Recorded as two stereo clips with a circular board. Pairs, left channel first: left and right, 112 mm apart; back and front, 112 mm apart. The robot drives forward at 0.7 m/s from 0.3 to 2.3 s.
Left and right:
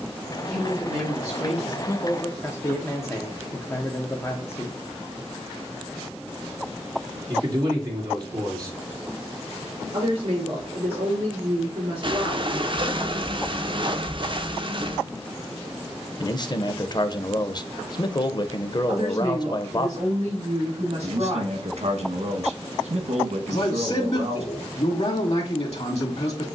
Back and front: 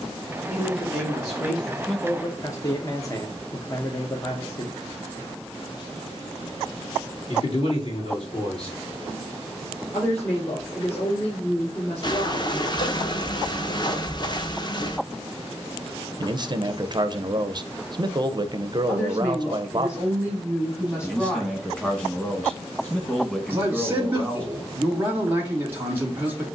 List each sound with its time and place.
0.5 s a man speaking: 80° right, 2.5 m; by 1.8 s 100° right, 2.5 m
1.9 s a man speaking: 95° left, 0.6 m; by 4.8 s 140° left, 0.6 m
7.3 s a man speaking: 150° right, 2 m
9.9 s a woman speaking: 110° right, 3.5 m
12.0 s breathing: 130° right, 0.6 m
16.2 s a man speaking: 45° left, 0.5 m
18.9 s a woman speaking: 115° right, 2 m
21.0 s a man speaking: 100° right, 1.2 m
23.5 s a man speaking: 70° left, 2 m